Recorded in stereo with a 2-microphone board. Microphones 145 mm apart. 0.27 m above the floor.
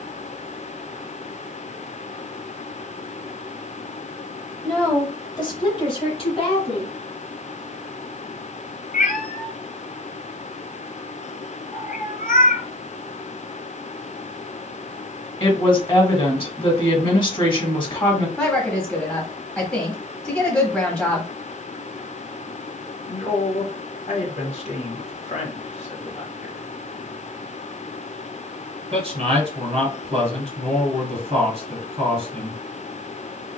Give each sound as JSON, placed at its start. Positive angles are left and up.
{"t": 4.6, "sound": "a woman speaking", "side_deg": 5, "distance_m": 0.9}
{"t": 8.9, "sound": "a cat meowing", "side_deg": 75, "distance_m": 2.0}
{"t": 15.4, "sound": "a woman speaking", "side_deg": 35, "distance_m": 1.8}
{"t": 18.4, "sound": "a woman speaking", "side_deg": 5, "distance_m": 1.2}
{"t": 23.1, "sound": "a man speaking", "side_deg": 50, "distance_m": 1.7}
{"t": 28.9, "sound": "a man speaking", "side_deg": -45, "distance_m": 1.9}